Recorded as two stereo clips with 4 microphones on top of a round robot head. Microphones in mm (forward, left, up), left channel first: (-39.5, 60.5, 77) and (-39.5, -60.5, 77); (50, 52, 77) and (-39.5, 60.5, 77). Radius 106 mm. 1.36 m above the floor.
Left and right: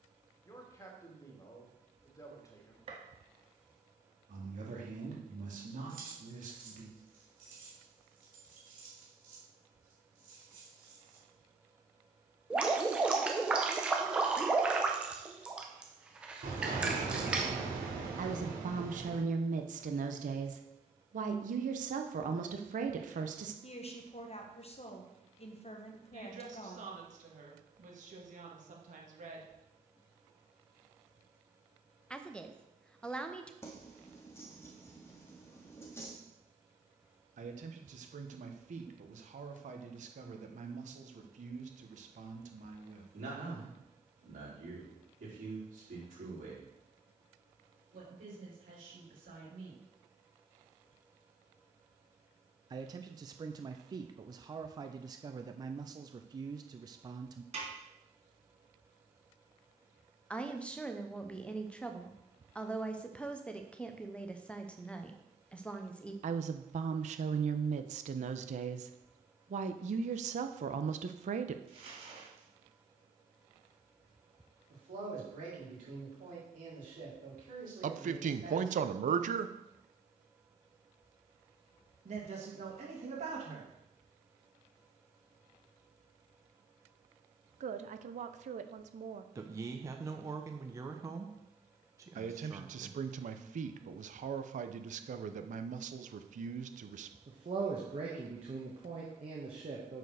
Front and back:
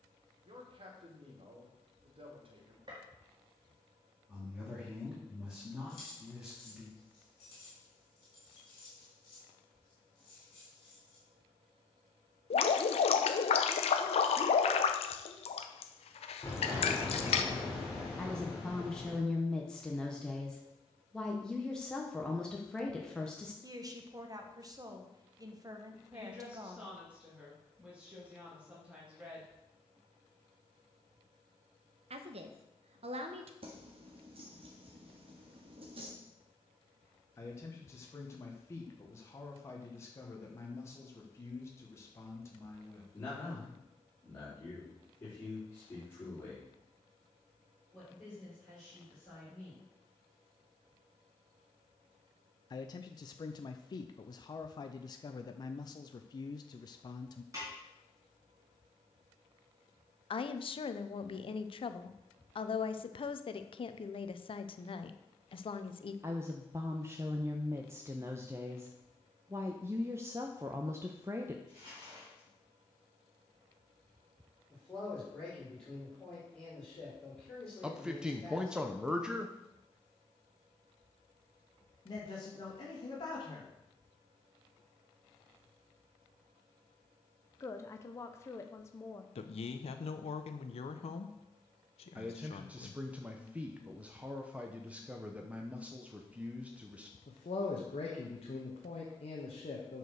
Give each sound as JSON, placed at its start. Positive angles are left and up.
{"t": 0.5, "sound": "a man speaking", "azimuth_deg": 155, "distance_m": 2.5}
{"t": 2.9, "sound": "a gunshot", "azimuth_deg": -130, "distance_m": 1.6}
{"t": 4.3, "sound": "a man speaking", "azimuth_deg": -100, "distance_m": 3.0}
{"t": 5.9, "sound": "keys jangling", "azimuth_deg": -60, "distance_m": 3.0}
{"t": 12.5, "sound": "dripping", "azimuth_deg": -5, "distance_m": 0.6}
{"t": 16.4, "sound": "an explosion", "azimuth_deg": -80, "distance_m": 1.7}
{"t": 18.2, "sound": "a woman speaking", "azimuth_deg": -90, "distance_m": 1.0}
{"t": 23.6, "sound": "a woman speaking", "azimuth_deg": 125, "distance_m": 1.5}
{"t": 26.1, "sound": "a woman speaking", "azimuth_deg": -105, "distance_m": 2.0}
{"t": 32.1, "sound": "a woman speaking", "azimuth_deg": 175, "distance_m": 0.8}
{"t": 33.6, "sound": "keys jangling", "azimuth_deg": 160, "distance_m": 1.4}
{"t": 37.4, "sound": "a man speaking", "azimuth_deg": -70, "distance_m": 1.2}
{"t": 43.1, "sound": "a man speaking", "azimuth_deg": -75, "distance_m": 4.0}
{"t": 47.9, "sound": "a woman speaking", "azimuth_deg": -90, "distance_m": 5.0}
{"t": 52.7, "sound": "a man speaking", "azimuth_deg": -40, "distance_m": 0.5}
{"t": 57.5, "sound": "a snare drum", "azimuth_deg": -125, "distance_m": 4.0}
{"t": 60.3, "sound": "a woman speaking", "azimuth_deg": 10, "distance_m": 0.7}
{"t": 66.2, "sound": "a woman speaking", "azimuth_deg": -115, "distance_m": 0.7}
{"t": 71.7, "sound": "crumpling", "azimuth_deg": -125, "distance_m": 3.5}
{"t": 74.7, "sound": "a man speaking", "azimuth_deg": -90, "distance_m": 4.0}
{"t": 77.8, "sound": "a man speaking", "azimuth_deg": -105, "distance_m": 0.7}
{"t": 82.0, "sound": "a man speaking", "azimuth_deg": -55, "distance_m": 2.0}
{"t": 87.6, "sound": "a woman speaking", "azimuth_deg": -70, "distance_m": 0.7}
{"t": 89.3, "sound": "a man speaking", "azimuth_deg": -20, "distance_m": 0.6}
{"t": 92.2, "sound": "a man speaking", "azimuth_deg": -110, "distance_m": 0.7}
{"t": 97.3, "sound": "a man speaking", "azimuth_deg": -40, "distance_m": 1.1}